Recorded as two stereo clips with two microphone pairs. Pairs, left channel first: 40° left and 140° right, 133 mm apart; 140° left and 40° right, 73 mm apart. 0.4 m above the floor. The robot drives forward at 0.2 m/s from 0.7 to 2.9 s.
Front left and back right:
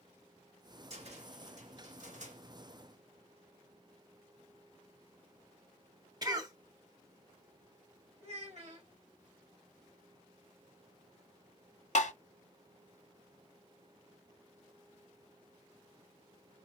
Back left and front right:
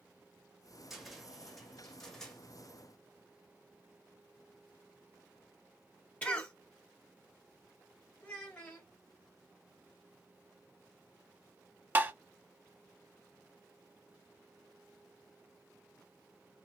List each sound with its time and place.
0.9 s a cupboard door: 125° right, 0.8 m; by 2.4 s 140° right, 1.0 m
6.2 s a cough: 170° right, 0.9 m
8.2 s a child speaking: 165° right, 1.2 m
11.9 s tapping: 20° left, 0.5 m